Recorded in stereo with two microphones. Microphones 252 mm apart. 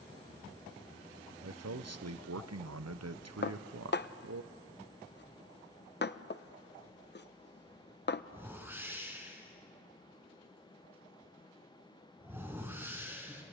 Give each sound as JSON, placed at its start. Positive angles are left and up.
{"t": 1.4, "sound": "a man speaking", "side_deg": -85, "distance_m": 0.6}
{"t": 3.4, "sound": "dishes clattering", "side_deg": 45, "distance_m": 0.5}
{"t": 8.3, "sound": "a whoosh", "side_deg": -10, "distance_m": 3.0}